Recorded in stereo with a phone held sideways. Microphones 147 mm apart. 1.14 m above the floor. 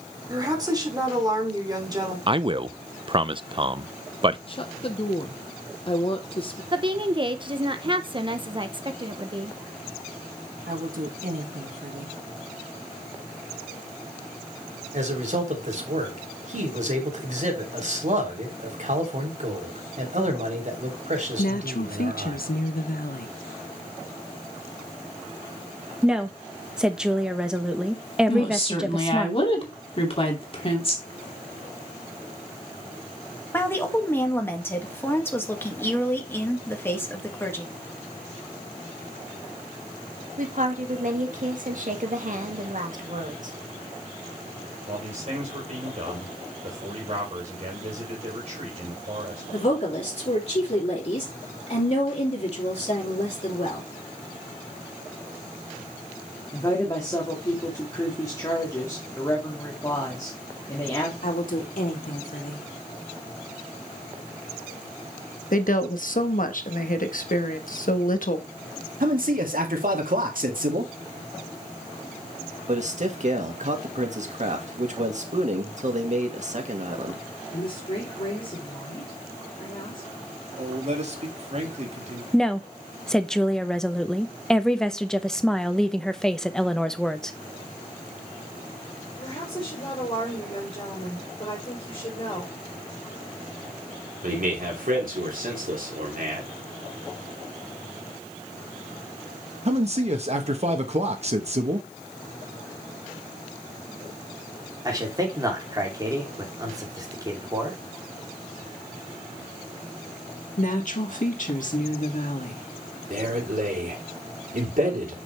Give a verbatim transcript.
Perhaps I should not alarm you, young gentleman. I will, promised Tom. But shut the door. I want to speak. But being engaged is not half so nice as I expected it would be. I will do anything for you. As a result of this work, he was able to exhibit a slug of California gold and other money that looked precious. Natural features near the valley. No, said Julia resolutely. Every Most vestige of a smart. I would, replied the prince. While the old man lamented, Florence was looking eerily in the face of the clergy. We parted with many a kiss and shake of the hand and last words. While these things were being done, the forty robbers again visited their retreat in the forest. The vocalists were chiefly ladies, and no individual sang less than well. Invited by several people to prove these charges, the Reverend replies, in the act, I will do anything for you. They dealt with so much and they had experienced so little. Come and see us after five o'clock, said Sybil. But a stiff gale caught the prince's craft, which went spooning till they made a second island. In the straight rays of light, I asked. Oh, let us speak frankly, continued. No, said Julia resolutely, every vestige of a smile leaving her face at Eleanor's words. Perhaps I should not alarm you, young gentlemen, but I think you should know. They may have friends who are senseless or mad. Come and see us after five o'clock, said Sybil. I should think not, cried Katie, with unsophisticated horror. Natural features near the valley. There it lay, embedded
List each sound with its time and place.
0.3 s a woman speaking: 25° right (ahead or behind), 3 m
2.3 s a man speaking: 35° right (ahead or behind), 0.5 m
4.5 s a woman speaking: 35° left (ahead or behind), 0.9 m
6.7 s a woman speaking: 35° right (ahead or behind), 1.0 m
10.7 s a woman speaking: 70° right (ahead or behind), 1.8 m
14.9 s a man speaking: 55° right (ahead or behind), 3 m
21.4 s a woman speaking: 85° left, 0.7 m
26.0 s a woman speaking: 5° right (ahead or behind), 1.3 m
28.3 s a woman speaking: 40° left (ahead or behind), 2.5 m
33.5 s a woman speaking: 15° left (ahead or behind), 2 m
40.4 s a woman speaking: 60° right (ahead or behind), 2 m
44.9 s a man speaking: 50° right (ahead or behind), 4 m
49.5 s a woman speaking: 40° left (ahead or behind), 3 m
56.5 s a woman speaking: 25° left (ahead or behind), 2 m
61.2 s a woman speaking: 65° left (ahead or behind), 2.5 m
65.5 s a woman speaking: 65° left (ahead or behind), 1.2 m
69.0 s a man speaking: 70° right (ahead or behind), 2.5 m
72.7 s a man speaking: 55° right (ahead or behind), 1.8 m
77.5 s a woman speaking: 35° left (ahead or behind), 3.5 m
80.6 s a man speaking: 50° right (ahead or behind), 2.5 m
82.3 s a woman speaking: 5° left (ahead or behind), 0.7 m
89.2 s a woman speaking: 35° left (ahead or behind), 4 m
94.2 s a man speaking: 70° right (ahead or behind), 2.5 m
99.7 s a man speaking: 45° right (ahead or behind), 1.1 m
104.8 s a man speaking: 25° right (ahead or behind), 3 m
110.6 s a woman speaking: 60° left (ahead or behind), 2 m
113.1 s a man speaking: 65° right (ahead or behind), 3.5 m